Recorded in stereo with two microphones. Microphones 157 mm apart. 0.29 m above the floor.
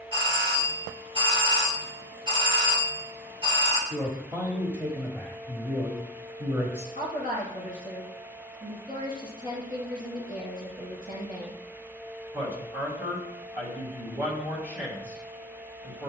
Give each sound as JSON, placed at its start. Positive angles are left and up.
{"t": 0.1, "sound": "a doorbell", "side_deg": -35, "distance_m": 1.8}
{"t": 3.9, "sound": "a man speaking", "side_deg": -15, "distance_m": 1.0}
{"t": 7.0, "sound": "a woman speaking", "side_deg": -65, "distance_m": 3.5}
{"t": 12.3, "sound": "a woman speaking", "side_deg": -10, "distance_m": 1.9}